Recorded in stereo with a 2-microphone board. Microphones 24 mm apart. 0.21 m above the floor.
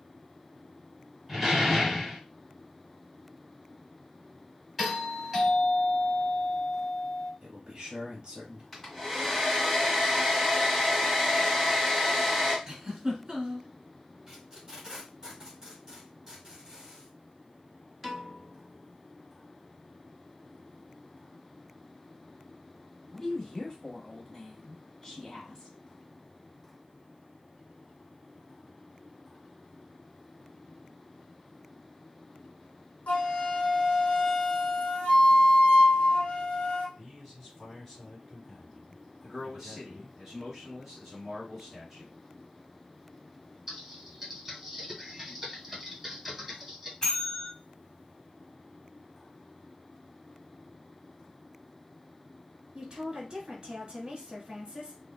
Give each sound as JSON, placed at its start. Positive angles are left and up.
{"t": 1.3, "sound": "a door slam", "side_deg": -10, "distance_m": 0.8}
{"t": 4.8, "sound": "a doorbell", "side_deg": -5, "distance_m": 1.8}
{"t": 7.4, "sound": "a man speaking", "side_deg": -35, "distance_m": 1.1}
{"t": 8.7, "sound": "a hair dryer", "side_deg": 5, "distance_m": 1.5}
{"t": 12.7, "sound": "a giggle", "side_deg": -25, "distance_m": 1.4}
{"t": 14.3, "sound": "tape being pulled", "side_deg": -25, "distance_m": 1.8}
{"t": 18.0, "sound": "a piano", "side_deg": -5, "distance_m": 0.5}
{"t": 23.1, "sound": "a woman speaking", "side_deg": 20, "distance_m": 1.0}
{"t": 33.1, "sound": "a flute", "side_deg": 65, "distance_m": 0.9}
{"t": 37.0, "sound": "a man speaking", "side_deg": 10, "distance_m": 1.8}
{"t": 39.2, "sound": "a man speaking", "side_deg": -5, "distance_m": 1.4}
{"t": 43.7, "sound": "typing on a keyboard", "side_deg": -10, "distance_m": 1.3}
{"t": 47.0, "sound": "a bell", "side_deg": 20, "distance_m": 1.4}
{"t": 52.8, "sound": "a woman speaking", "side_deg": -30, "distance_m": 1.0}